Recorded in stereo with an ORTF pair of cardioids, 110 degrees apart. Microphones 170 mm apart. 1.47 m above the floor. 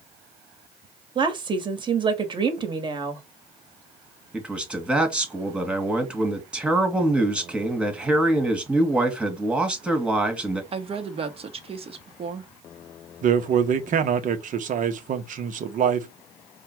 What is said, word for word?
Last season seems like a dream to me now. It was to that school that I went when the terrible news came that Harry and his new wife had lost their lives and that... I've read about such cases before. Therefore they cannot exercise functions of life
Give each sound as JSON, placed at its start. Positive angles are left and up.
{"t": 1.1, "sound": "a woman speaking", "azimuth_deg": -30, "distance_m": 1.6}
{"t": 4.3, "sound": "a man speaking", "azimuth_deg": -5, "distance_m": 1.9}
{"t": 10.7, "sound": "a woman speaking", "azimuth_deg": -35, "distance_m": 1.3}
{"t": 13.2, "sound": "a man speaking", "azimuth_deg": -50, "distance_m": 1.1}